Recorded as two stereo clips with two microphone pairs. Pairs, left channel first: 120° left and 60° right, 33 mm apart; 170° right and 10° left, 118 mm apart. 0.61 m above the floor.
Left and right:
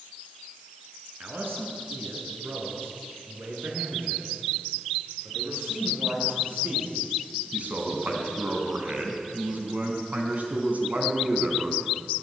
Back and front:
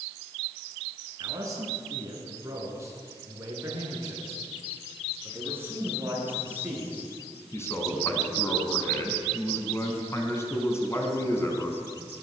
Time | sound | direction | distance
1.2 | a man speaking | 50° right | 7.5 m
7.5 | a man speaking | 100° right | 5 m